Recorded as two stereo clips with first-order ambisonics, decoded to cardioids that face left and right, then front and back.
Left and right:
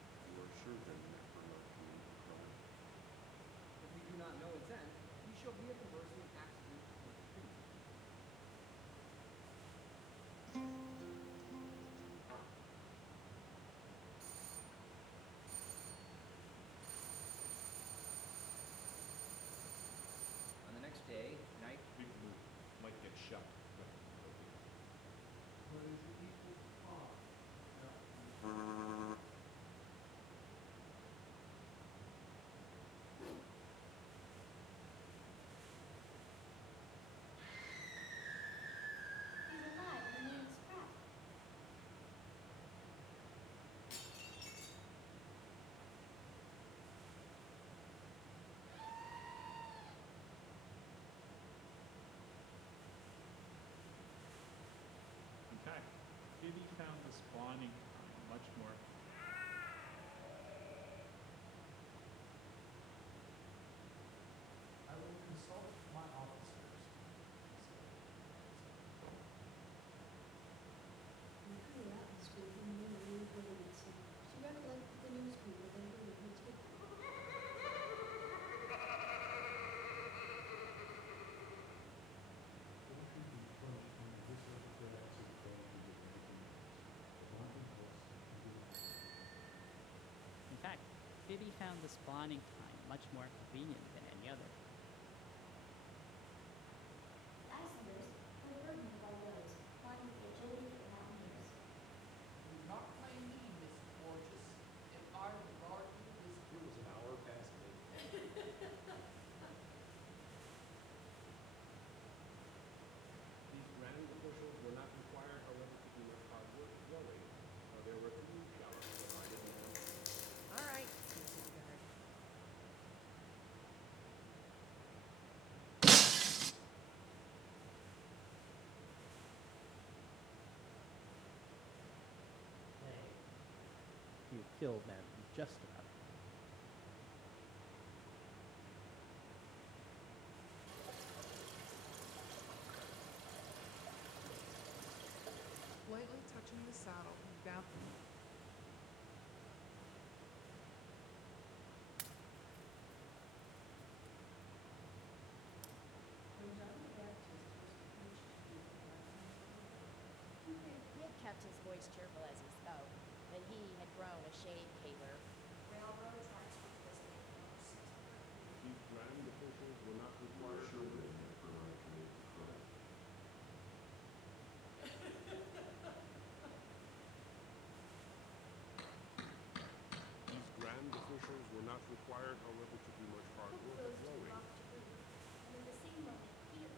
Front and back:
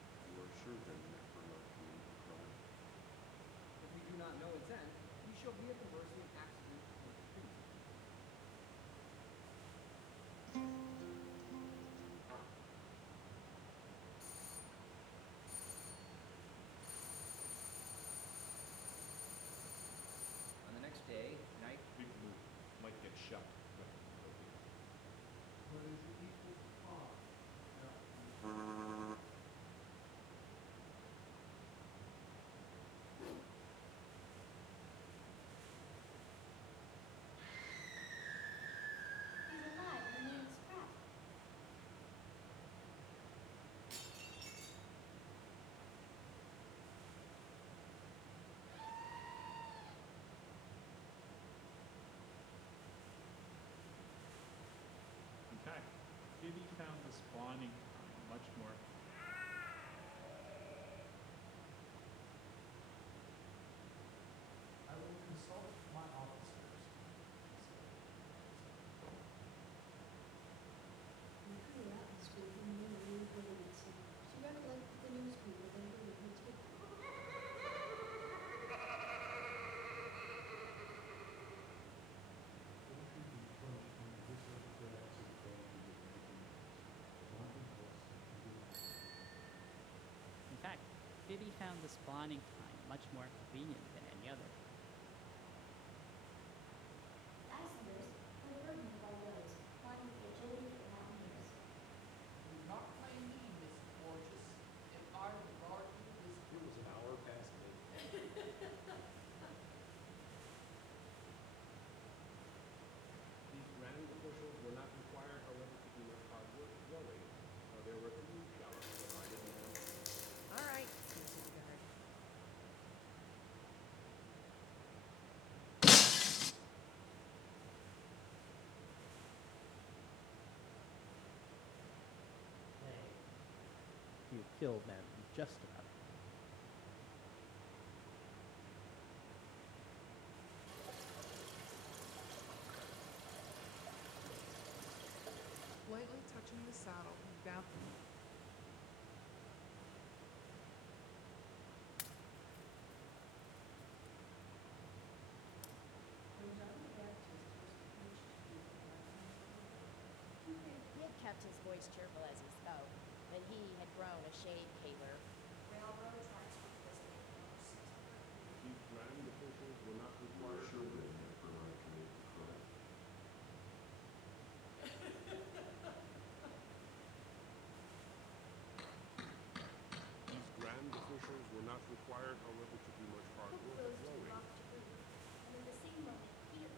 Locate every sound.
0.2 s a man speaking: 85° right, 1.8 m
3.8 s a man speaking: 15° right, 1.9 m
10.5 s a guitar: 165° right, 1.3 m
12.3 s a thud: 130° left, 8 m
14.2 s a doorbell: 65° right, 2 m
20.6 s a man speaking: 175° right, 2.5 m
22.0 s a man speaking: 40° left, 2.5 m
25.6 s a man speaking: 45° left, 9.5 m
28.4 s typing on a keyboard: 120° left, 0.9 m
33.2 s a whoosh: 25° left, 0.8 m
37.4 s a scream: 165° right, 3 m
39.5 s a woman speaking: 45° left, 5 m
43.9 s dishes clattering: 130° left, 7 m
48.6 s a scream: 145° right, 9 m
55.5 s a man speaking: 110° right, 2.5 m
59.1 s a cat meowing: 70° left, 1.6 m
64.9 s a man speaking: 150° right, 9.5 m
69.0 s knocking: 125° right, 3.5 m
71.4 s a woman speaking: 160° right, 5 m
76.6 s laughter: 115° left, 2.5 m
82.9 s a man speaking: 115° left, 3 m
88.7 s a bicycle bell: 130° right, 6 m
90.5 s a man speaking: 120° left, 0.5 m
97.4 s a woman speaking: 140° left, 8.5 m
102.4 s a woman speaking: 160° right, 7.5 m
106.5 s a man speaking: straight ahead, 3 m
107.9 s a giggle: 50° left, 4.5 m
113.5 s a man speaking: 90° right, 1.9 m
118.7 s dripping: 70° left, 1.8 m
120.5 s a woman speaking: 5° right, 0.9 m
125.8 s breaking glass: 50° right, 0.6 m
132.8 s a man speaking: 155° right, 4.5 m
134.3 s a man speaking: 25° right, 0.5 m
140.7 s dripping: 130° right, 4 m
145.9 s a woman speaking: 50° left, 1.4 m
147.7 s a thud: straight behind, 5.5 m
152.0 s a pop: 45° right, 2 m
156.4 s a woman speaking: 160° left, 6 m
160.9 s a woman speaking: 5° right, 0.9 m
165.7 s a woman speaking: 170° right, 6.5 m
168.6 s a man speaking: 110° left, 1.7 m
170.3 s a man speaking: 25° left, 8.5 m
174.8 s a giggle: 30° left, 5 m
178.8 s a clap: 100° left, 8 m
180.3 s a man speaking: 135° left, 0.5 m
183.5 s a woman speaking: 25° left, 4 m